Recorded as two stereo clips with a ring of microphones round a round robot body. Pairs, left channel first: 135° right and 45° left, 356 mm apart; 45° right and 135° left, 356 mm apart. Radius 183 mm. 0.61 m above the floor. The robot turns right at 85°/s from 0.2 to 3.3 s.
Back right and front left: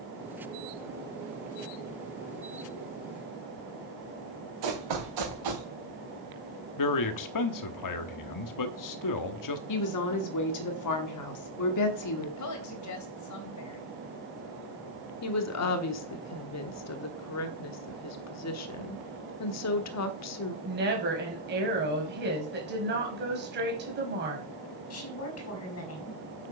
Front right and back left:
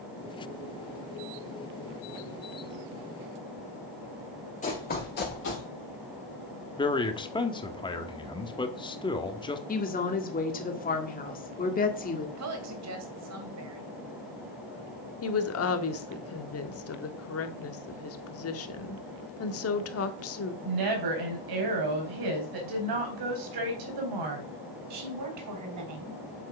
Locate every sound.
4.6 s running footsteps: 25° left, 3.5 m; by 5.7 s 15° left, 4.5 m
6.8 s a man speaking: 120° right, 1.2 m
9.7 s a woman speaking: 110° right, 1.7 m
12.4 s a woman speaking: straight behind, 2.5 m
15.2 s a woman speaking: 95° right, 1.3 m
20.6 s a woman speaking: 105° left, 4 m
24.9 s a woman speaking: 175° left, 4 m